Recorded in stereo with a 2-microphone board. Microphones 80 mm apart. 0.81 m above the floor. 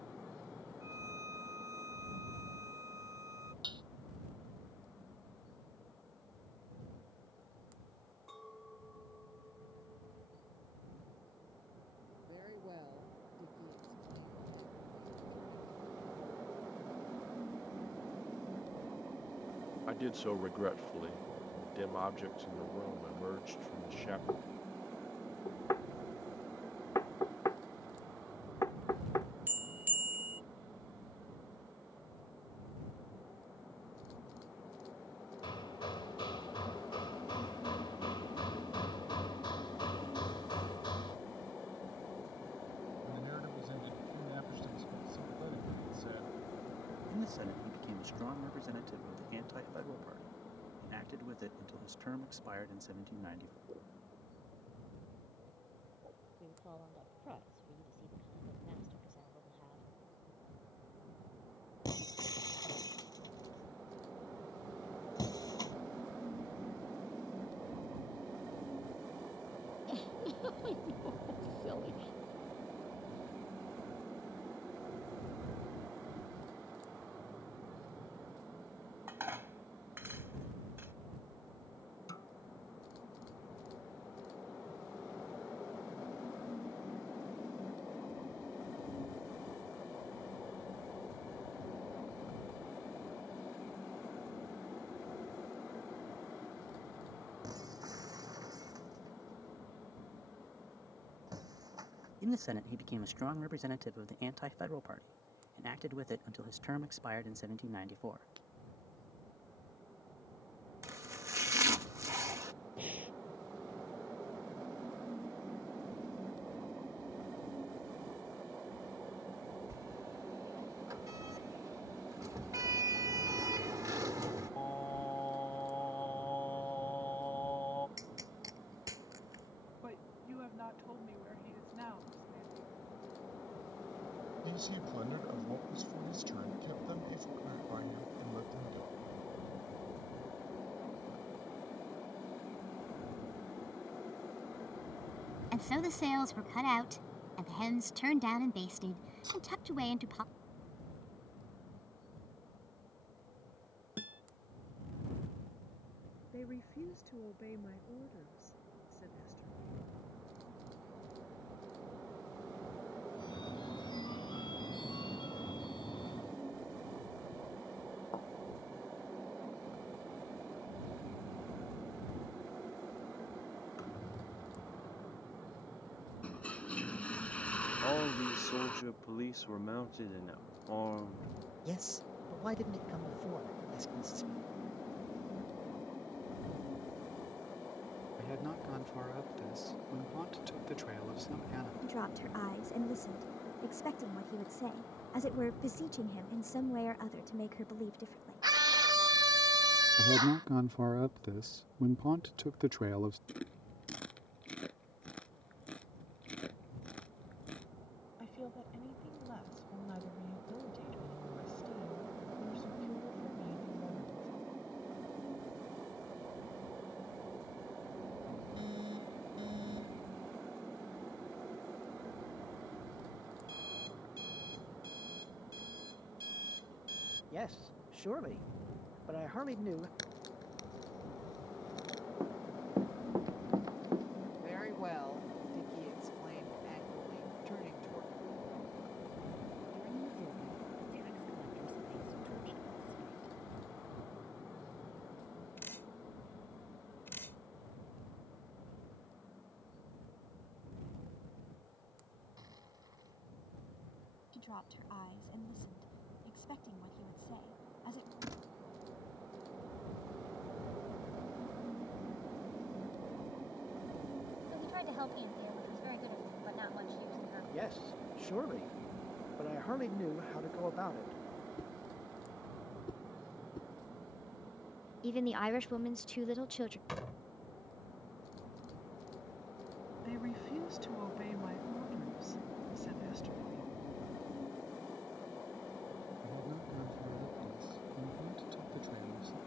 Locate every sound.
0.8 s a violin: 40° right (ahead or behind)
3.6 s dishes clattering: 75° right (ahead or behind)
8.3 s a clink: centre (ahead or behind)
12.3 s a woman speaking: 70° right (ahead or behind)
19.9 s a man speaking: centre (ahead or behind)
24.3 s knocking: 45° left (ahead or behind)
29.5 s a bell: 25° right (ahead or behind)
35.4 s hammering: 85° left
43.0 s a man speaking: 80° right
47.1 s a man speaking: 45° right (ahead or behind)
53.7 s scissors: 75° right (ahead or behind)
56.4 s a woman speaking: 10° right (ahead or behind)
61.9 s breaking glass: 55° left (ahead or behind)
69.9 s a giggle: 5° left (ahead or behind)
79.1 s dishes clattering: 30° right (ahead or behind)
82.1 s a snare drum: 45° left (ahead or behind)
97.4 s breaking glass: 55° right (ahead or behind)
102.2 s a man speaking: 40° right (ahead or behind)
108.4 s breaking glass: 85° right
110.8 s chopping: 40° right (ahead or behind)
112.8 s breathing: 20° right (ahead or behind)
119.7 s a sliding door: 45° right (ahead or behind)
124.6 s singing: 25° left (ahead or behind)
128.0 s a pop: 45° right (ahead or behind)
129.8 s a woman speaking: 25° right (ahead or behind)
134.4 s a man speaking: 80° right
145.5 s a woman speaking: centre (ahead or behind)
149.2 s a thud: 65° right (ahead or behind)
154.0 s a guitar: 20° right (ahead or behind)
156.3 s a woman speaking: 35° left (ahead or behind)
163.1 s a phone ringing: 75° left (ahead or behind)
168.1 s a thud: 70° left (ahead or behind)
173.8 s a squeak: 45° left (ahead or behind)
176.2 s a toilet flushing: 15° left (ahead or behind)
177.8 s a man speaking: 45° left (ahead or behind)
181.7 s a man speaking: 5° right (ahead or behind)
188.2 s a man speaking: centre (ahead or behind)
191.8 s a woman speaking: 40° left (ahead or behind)
198.4 s a scream: 55° right (ahead or behind)
200.0 s a man speaking: 70° right (ahead or behind)
203.3 s chewing: 15° left (ahead or behind)
208.2 s a woman speaking: 10° left (ahead or behind)
218.6 s an alarm: 85° right
223.5 s an alarm clock: 70° right (ahead or behind)
227.3 s a man speaking: 10° right (ahead or behind)
230.0 s a crack: 55° left (ahead or behind)
232.2 s running footsteps: 40° right (ahead or behind); by 234.1 s 55° right (ahead or behind)
234.4 s a woman speaking: 5° left (ahead or behind)
239.7 s a woman speaking: 15° right (ahead or behind)
245.6 s dripping: 30° left (ahead or behind)
252.4 s an explosion: 50° right (ahead or behind)
254.3 s a woman speaking: 80° left
258.2 s a door slam: 50° right (ahead or behind)
264.5 s a woman speaking: 60° right (ahead or behind)
267.5 s a man speaking: 10° left (ahead or behind)
271.6 s a whoosh: 80° left
275.0 s a woman speaking: 10° left (ahead or behind)
276.9 s a door slam: centre (ahead or behind)
280.1 s a woman speaking: 5° right (ahead or behind)
286.2 s a man speaking: 80° right